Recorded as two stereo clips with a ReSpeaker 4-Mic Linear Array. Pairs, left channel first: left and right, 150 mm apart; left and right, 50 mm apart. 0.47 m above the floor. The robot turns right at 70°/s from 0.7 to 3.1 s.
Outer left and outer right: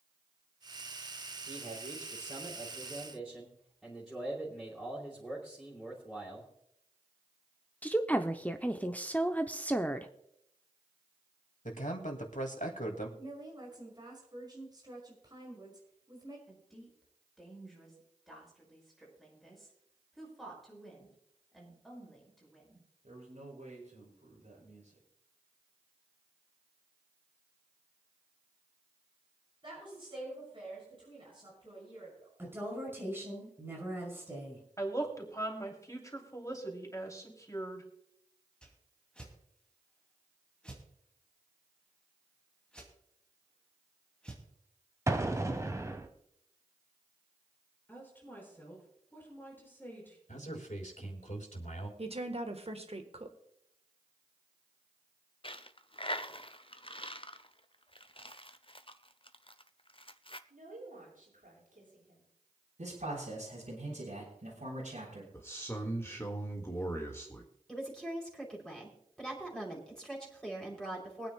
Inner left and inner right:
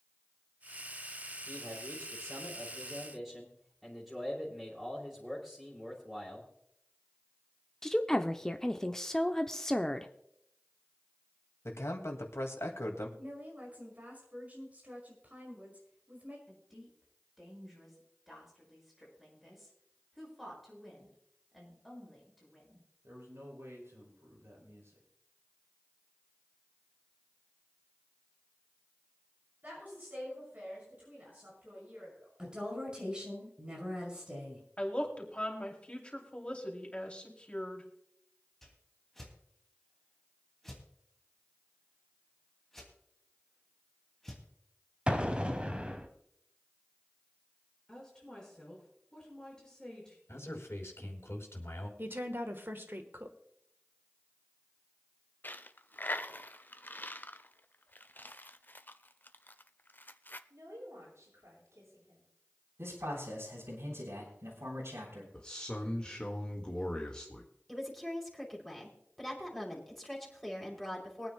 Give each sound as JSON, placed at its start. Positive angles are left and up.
{"t": 1.5, "sound": "a man speaking", "azimuth_deg": -110, "distance_m": 2.5}
{"t": 7.8, "sound": "a woman speaking", "side_deg": 10, "distance_m": 0.7}
{"t": 11.7, "sound": "a man speaking", "side_deg": 65, "distance_m": 2.0}
{"t": 13.2, "sound": "a woman speaking", "side_deg": -30, "distance_m": 5.0}
{"t": 16.5, "sound": "a woman speaking", "side_deg": 0, "distance_m": 6.5}
{"t": 23.0, "sound": "a man speaking", "side_deg": -60, "distance_m": 7.5}
{"t": 29.6, "sound": "a woman speaking", "side_deg": -40, "distance_m": 7.0}
{"t": 32.4, "sound": "a woman speaking", "side_deg": -15, "distance_m": 5.5}
{"t": 34.8, "sound": "a woman speaking", "side_deg": 25, "distance_m": 3.0}
{"t": 38.6, "sound": "a whoosh", "side_deg": 5, "distance_m": 2.5}
{"t": 45.1, "sound": "an explosion", "side_deg": -20, "distance_m": 1.2}
{"t": 47.9, "sound": "a woman speaking", "side_deg": 10, "distance_m": 6.0}
{"t": 50.3, "sound": "a man speaking", "side_deg": 65, "distance_m": 3.0}
{"t": 52.0, "sound": "a woman speaking", "side_deg": -45, "distance_m": 1.3}
{"t": 55.4, "sound": "a dropped coin", "side_deg": 40, "distance_m": 0.6}
{"t": 60.5, "sound": "a woman speaking", "side_deg": -75, "distance_m": 8.0}
{"t": 62.8, "sound": "a man speaking", "side_deg": -70, "distance_m": 3.5}
{"t": 65.3, "sound": "a man speaking", "side_deg": 20, "distance_m": 1.6}
{"t": 67.7, "sound": "a woman speaking", "side_deg": 5, "distance_m": 2.5}